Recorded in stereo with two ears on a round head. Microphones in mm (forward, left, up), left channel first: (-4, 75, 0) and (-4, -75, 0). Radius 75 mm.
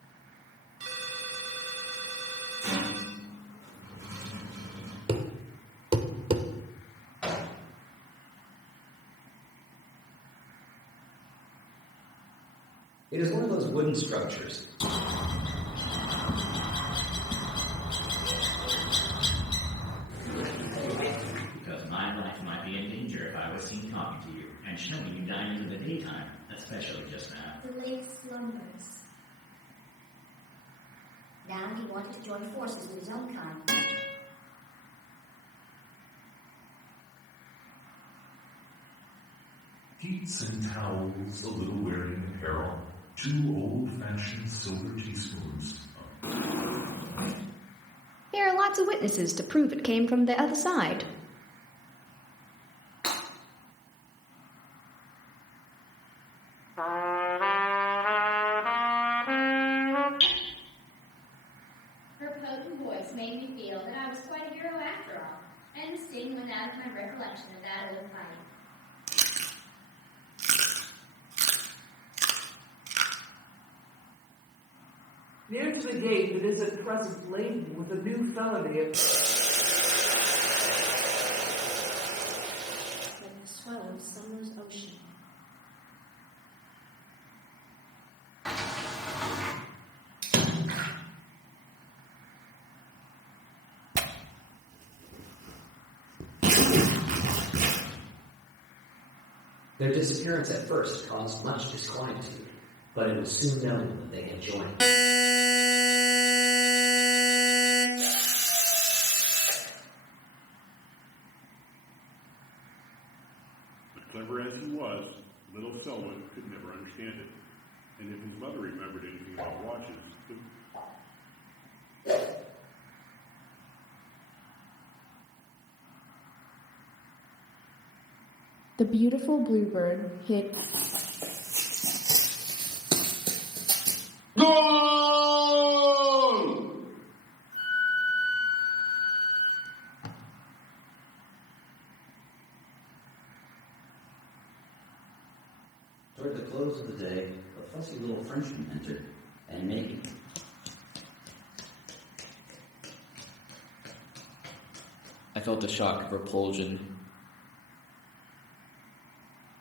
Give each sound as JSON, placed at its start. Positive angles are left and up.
{"t": 0.8, "sound": "a ringtone", "side_deg": -40, "distance_m": 1.7}
{"t": 2.6, "sound": "a rattle", "side_deg": -15, "distance_m": 2.5}
{"t": 5.1, "sound": "a thud", "side_deg": -30, "distance_m": 0.8}
{"t": 7.2, "sound": "a gunshot", "side_deg": 5, "distance_m": 2.5}
{"t": 13.1, "sound": "a man speaking", "side_deg": -30, "distance_m": 2.5}
{"t": 14.8, "sound": "a bird", "side_deg": 30, "distance_m": 1.5}
{"t": 20.1, "sound": "footsteps", "side_deg": 70, "distance_m": 3.5}
{"t": 21.5, "sound": "a man speaking", "side_deg": 60, "distance_m": 4.0}
{"t": 27.6, "sound": "a woman speaking", "side_deg": -55, "distance_m": 3.5}
{"t": 31.4, "sound": "a woman speaking", "side_deg": -50, "distance_m": 3.0}
{"t": 33.7, "sound": "a guitar", "side_deg": -75, "distance_m": 2.0}
{"t": 40.0, "sound": "a man speaking", "side_deg": 20, "distance_m": 3.5}
{"t": 46.2, "sound": "a drawer", "side_deg": 15, "distance_m": 1.5}
{"t": 48.3, "sound": "a woman speaking", "side_deg": -5, "distance_m": 0.7}
{"t": 53.0, "sound": "breaking glass", "side_deg": 5, "distance_m": 5.0}
{"t": 56.8, "sound": "a trumpet", "side_deg": 10, "distance_m": 0.5}
{"t": 60.2, "sound": "hammering", "side_deg": 40, "distance_m": 4.0}
{"t": 62.2, "sound": "a woman speaking", "side_deg": 60, "distance_m": 5.0}
{"t": 69.1, "sound": "chewing", "side_deg": -45, "distance_m": 0.5}
{"t": 75.5, "sound": "a woman speaking", "side_deg": -10, "distance_m": 2.0}
{"t": 78.9, "sound": "boiling", "side_deg": -45, "distance_m": 1.3}
{"t": 83.2, "sound": "a woman speaking", "side_deg": -25, "distance_m": 1.7}
{"t": 88.5, "sound": "a sliding door", "side_deg": -5, "distance_m": 1.1}
{"t": 90.2, "sound": "a splash", "side_deg": -55, "distance_m": 0.9}
{"t": 94.0, "sound": "tearing paper", "side_deg": -45, "distance_m": 0.6}
{"t": 99.8, "sound": "a man speaking", "side_deg": -55, "distance_m": 1.9}
{"t": 104.8, "sound": "a buzzer", "side_deg": 0, "distance_m": 1.6}
{"t": 108.0, "sound": "a drill", "side_deg": -35, "distance_m": 1.6}
{"t": 114.0, "sound": "a man speaking", "side_deg": -10, "distance_m": 1.3}
{"t": 119.4, "sound": "a pop", "side_deg": 50, "distance_m": 5.0}
{"t": 122.0, "sound": "a whoosh", "side_deg": 60, "distance_m": 4.0}
{"t": 128.8, "sound": "a woman speaking", "side_deg": 25, "distance_m": 0.6}
{"t": 130.5, "sound": "running footsteps", "side_deg": -10, "distance_m": 1.6}
{"t": 134.4, "sound": "a shout", "side_deg": -10, "distance_m": 3.0}
{"t": 137.5, "sound": "a flute", "side_deg": 45, "distance_m": 2.0}
{"t": 139.7, "sound": "tape being pulled", "side_deg": 65, "distance_m": 0.7}
{"t": 146.2, "sound": "a man speaking", "side_deg": 0, "distance_m": 3.0}
{"t": 150.0, "sound": "footsteps", "side_deg": 15, "distance_m": 0.7}
{"t": 155.3, "sound": "a man speaking", "side_deg": 35, "distance_m": 0.7}